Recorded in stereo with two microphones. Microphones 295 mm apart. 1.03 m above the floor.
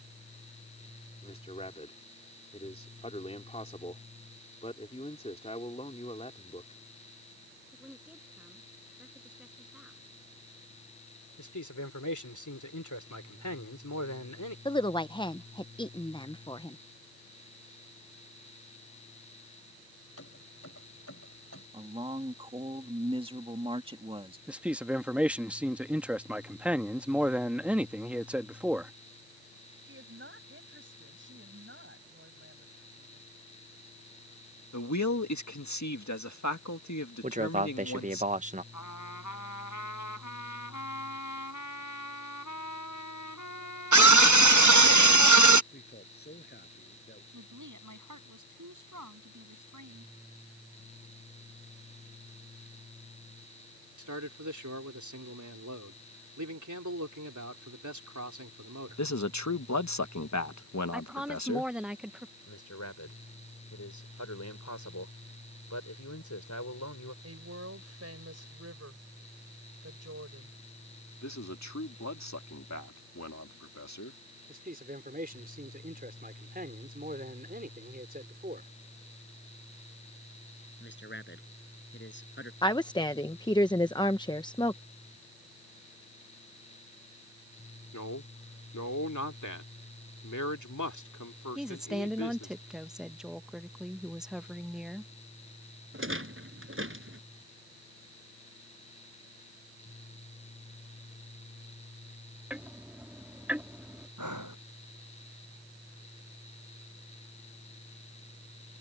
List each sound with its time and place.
1.2 s a man speaking: 20° left (ahead or behind)
7.7 s a woman speaking: 5° right (ahead or behind)
11.4 s a man speaking: 80° left
14.7 s a woman speaking: 15° left (ahead or behind)
20.2 s keys jangling: 50° left (ahead or behind)
21.7 s a man speaking: 20° right (ahead or behind)
24.5 s a man speaking: 5° right (ahead or behind)
29.9 s a woman speaking: 45° right (ahead or behind)
34.7 s a man speaking: 70° left (ahead or behind)
37.2 s a man speaking: 25° right (ahead or behind)
38.7 s a trumpet: 80° left
43.9 s a scream: 75° right (ahead or behind)
45.7 s a man speaking: 35° left (ahead or behind)
47.3 s a woman speaking: 85° right
54.0 s a man speaking: 75° right (ahead or behind)
59.0 s a man speaking: 65° left (ahead or behind)
60.9 s a woman speaking: 5° right (ahead or behind)
62.5 s a man speaking: 70° left (ahead or behind)
67.2 s a woman speaking: 55° right (ahead or behind)
71.2 s a man speaking: 65° left (ahead or behind)
74.5 s a man speaking: 30° right (ahead or behind)
80.8 s a man speaking: 40° left (ahead or behind)
82.6 s a woman speaking: 15° left (ahead or behind)
87.9 s a man speaking: 75° left (ahead or behind)
91.5 s a woman speaking: centre (ahead or behind)
95.9 s a rattle: 45° right (ahead or behind)
102.5 s ticking: 5° right (ahead or behind)
104.2 s breathing: 85° right